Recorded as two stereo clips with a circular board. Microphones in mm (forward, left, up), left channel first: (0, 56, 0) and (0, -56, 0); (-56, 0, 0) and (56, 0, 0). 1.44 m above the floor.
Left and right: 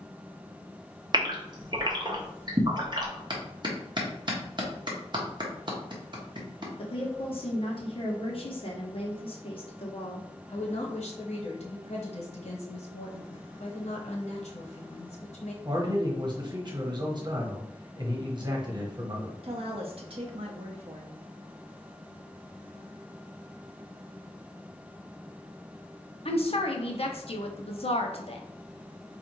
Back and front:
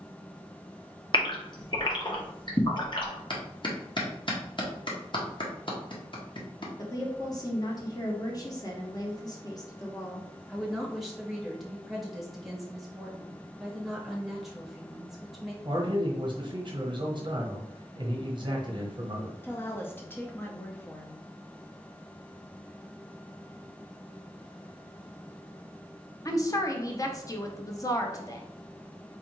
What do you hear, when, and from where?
1.1 s a gasp: 140° right, 0.8 m
3.3 s a clap: 135° right, 0.9 m
6.8 s a woman speaking: 125° left, 0.9 m
10.5 s a woman speaking: 90° left, 1.1 m
15.7 s a man speaking: 45° right, 0.9 m
19.4 s a woman speaking: 110° right, 0.5 m
26.2 s a woman speaking: 120° left, 0.6 m